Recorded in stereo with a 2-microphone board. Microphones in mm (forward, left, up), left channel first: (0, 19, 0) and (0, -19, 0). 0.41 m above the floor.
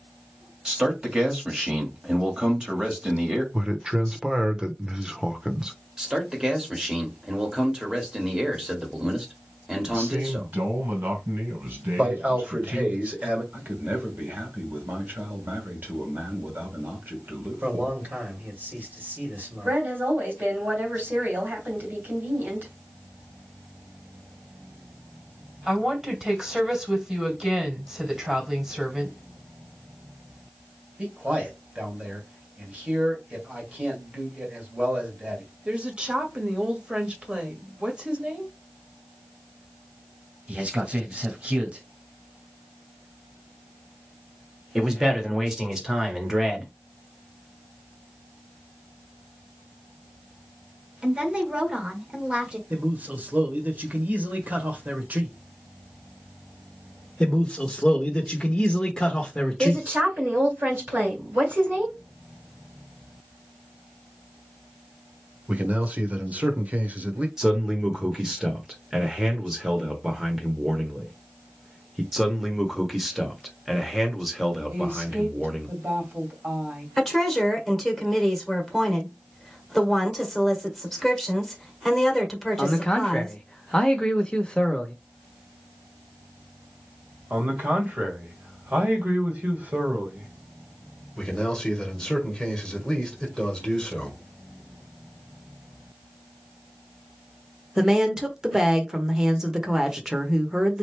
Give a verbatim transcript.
Start the gas machine, and we'll come to rest in the air. But it transpired that Missus Hawkins... Start the gas machine, and we'll come to rest in the air, said the balloonist. And Tom did so. Dull monotony of his days. By Alfred Hayes, and... I could never be happy with my child married to a man without an object to live for. For a long time, he had ceased to see this mother. Bread has always been whatever cereal happened to be convenient. I want to take service with you again, said the traveling servant. Be quiet down there and hear if I can't do it as well as Daddy. There's a chap in the old French play. What's his name? He has got himself killed. It was better than wasting his time in dread. And then they rode on and laughed at... They moved so slowly that you can easily cut off their retreat. They move so slowly that you can easily cut off their retreat. There's a chap in the old French play. What's his name? We can now see that in certain cases at least... Suddenly Mukoki stopped, and a hand was held out behind him warningly. He suddenly Mukoki stopped, and a hand was held out he behind him warningly. The baffled eye. A treasurer and two committees were appointed. The one to solicit subscriptions, and the other to purchase supplies. On the contrary, I agree with you thoroughly. On the contrary, I agree with you thoroughly. We can now see that in certain cases, at least, it does do so. The man took the bag from the hands of the coadjutor, who heard the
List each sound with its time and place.
0.7 s a man speaking: 25° right (ahead or behind), 1.6 m
3.5 s a man speaking: 20° right (ahead or behind), 0.8 m
6.0 s a man speaking: 20° right (ahead or behind), 1.8 m
9.8 s a man speaking: 70° right (ahead or behind), 2.5 m
12.0 s a man speaking: 40° right (ahead or behind), 2.0 m
13.5 s a man speaking: 60° right (ahead or behind), 2 m
17.6 s a man speaking: 50° right (ahead or behind), 2 m
19.6 s a woman speaking: 60° right (ahead or behind), 2.5 m
25.7 s a woman speaking: 20° right (ahead or behind), 2 m
31.0 s a man speaking: 35° right (ahead or behind), 2 m
35.6 s a woman speaking: 30° right (ahead or behind), 1.5 m
40.5 s a man speaking: 35° right (ahead or behind), 1.9 m
44.8 s a man speaking: 15° right (ahead or behind), 1.4 m
51.0 s a woman speaking: 25° right (ahead or behind), 1.4 m
52.7 s a man speaking: 45° right (ahead or behind), 1.4 m
57.2 s a man speaking: 20° left (ahead or behind), 0.9 m
59.6 s a woman speaking: 60° right (ahead or behind), 2.5 m
65.5 s a man speaking: 40° right (ahead or behind), 1.0 m
67.4 s a man speaking: 15° right (ahead or behind), 0.9 m
72.1 s a man speaking: 5° right (ahead or behind), 1.1 m
74.7 s a woman speaking: 55° right (ahead or behind), 2.5 m
77.0 s a woman speaking: centre (ahead or behind), 1.6 m
82.6 s a man speaking: 25° left (ahead or behind), 0.9 m
87.3 s a man speaking: 50° right (ahead or behind), 1.8 m
91.2 s a man speaking: 15° left (ahead or behind), 1.5 m
97.8 s a woman speaking: 15° right (ahead or behind), 0.9 m